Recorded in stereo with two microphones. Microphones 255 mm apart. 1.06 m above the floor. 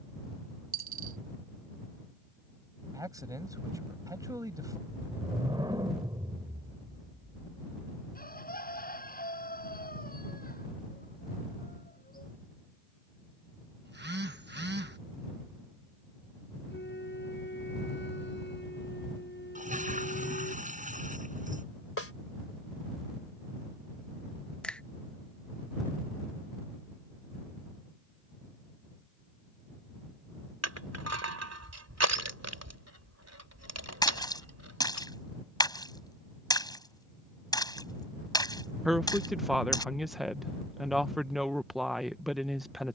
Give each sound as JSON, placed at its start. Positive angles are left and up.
{"t": 0.7, "sound": "a dropped coin", "side_deg": -35}
{"t": 2.9, "sound": "a man speaking", "side_deg": -15}
{"t": 4.9, "sound": "a whoosh", "side_deg": -15}
{"t": 8.2, "sound": "a bird", "side_deg": 35}
{"t": 13.8, "sound": "a phone buzzing", "side_deg": -45}
{"t": 16.7, "sound": "a flute", "side_deg": 45}
{"t": 19.6, "sound": "a toilet flushing", "side_deg": -30}
{"t": 22.0, "sound": "a snare drum", "side_deg": 60}
{"t": 24.6, "sound": "a finger snap", "side_deg": 5}
{"t": 30.6, "sound": "crushing", "side_deg": -75}
{"t": 34.0, "sound": "a splash", "side_deg": 15}
{"t": 38.9, "sound": "a woman speaking", "side_deg": 0}